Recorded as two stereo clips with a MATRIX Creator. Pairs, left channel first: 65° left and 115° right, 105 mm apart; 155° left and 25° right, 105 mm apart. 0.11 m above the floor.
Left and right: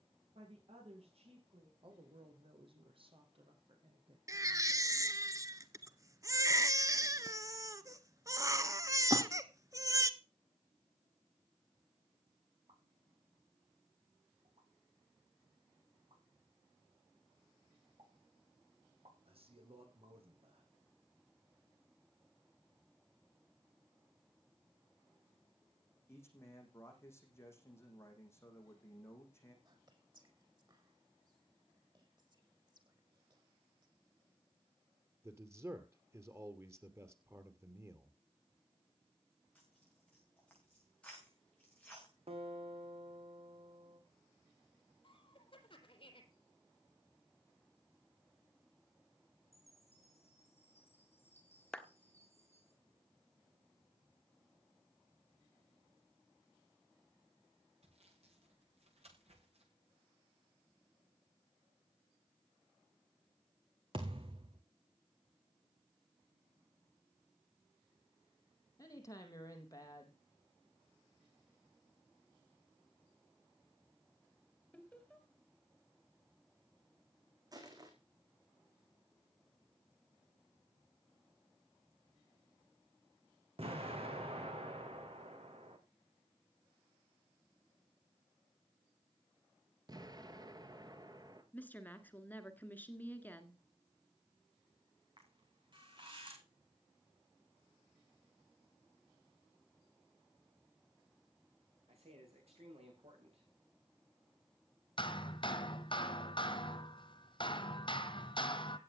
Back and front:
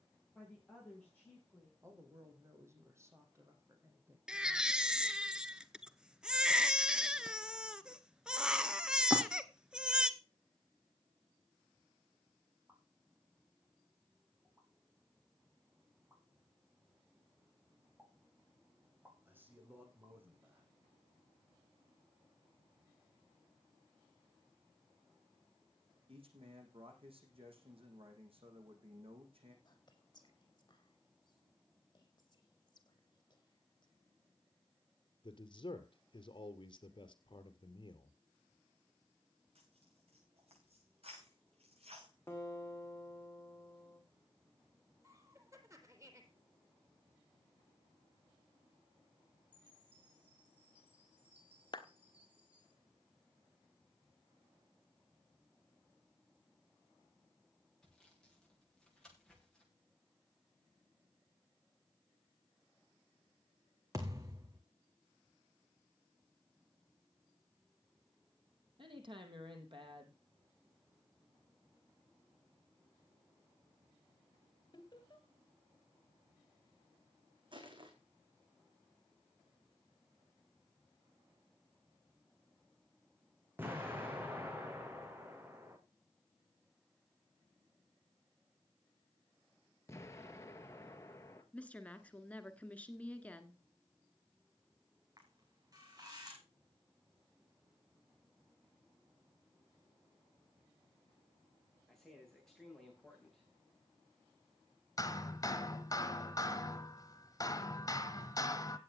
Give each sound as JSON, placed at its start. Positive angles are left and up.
{"t": 0.3, "sound": "a woman speaking", "azimuth_deg": -120, "distance_m": 8.0}
{"t": 1.8, "sound": "a woman speaking", "azimuth_deg": -85, "distance_m": 5.5}
{"t": 4.3, "sound": "a baby crying", "azimuth_deg": -100, "distance_m": 1.0}
{"t": 9.1, "sound": "a splash", "azimuth_deg": -85, "distance_m": 3.5}
{"t": 12.7, "sound": "a pop", "azimuth_deg": -100, "distance_m": 7.5}
{"t": 19.2, "sound": "a man speaking", "azimuth_deg": -95, "distance_m": 7.0}
{"t": 26.1, "sound": "a man speaking", "azimuth_deg": 5, "distance_m": 5.5}
{"t": 29.6, "sound": "whispering", "azimuth_deg": -160, "distance_m": 5.0}
{"t": 35.2, "sound": "a man speaking", "azimuth_deg": -170, "distance_m": 2.0}
{"t": 39.5, "sound": "tearing paper", "azimuth_deg": -10, "distance_m": 7.0}
{"t": 42.3, "sound": "a guitar", "azimuth_deg": -135, "distance_m": 3.5}
{"t": 45.0, "sound": "laughter", "azimuth_deg": 35, "distance_m": 3.5}
{"t": 49.5, "sound": "a chime", "azimuth_deg": 50, "distance_m": 2.5}
{"t": 51.7, "sound": "a clap", "azimuth_deg": 145, "distance_m": 1.3}
{"t": 57.8, "sound": "sawing", "azimuth_deg": -120, "distance_m": 9.0}
{"t": 63.9, "sound": "a thud", "azimuth_deg": -80, "distance_m": 2.5}
{"t": 68.8, "sound": "a woman speaking", "azimuth_deg": 10, "distance_m": 4.0}
{"t": 74.7, "sound": "laughter", "azimuth_deg": 145, "distance_m": 1.9}
{"t": 77.5, "sound": "crushing", "azimuth_deg": -60, "distance_m": 3.5}
{"t": 83.6, "sound": "an explosion", "azimuth_deg": -95, "distance_m": 3.5}
{"t": 89.9, "sound": "an explosion", "azimuth_deg": -150, "distance_m": 2.0}
{"t": 91.5, "sound": "a woman speaking", "azimuth_deg": 105, "distance_m": 1.7}
{"t": 95.2, "sound": "a camera shutter", "azimuth_deg": -75, "distance_m": 6.0}
{"t": 101.9, "sound": "a man speaking", "azimuth_deg": -115, "distance_m": 9.5}
{"t": 105.0, "sound": "hammering", "azimuth_deg": 100, "distance_m": 1.3}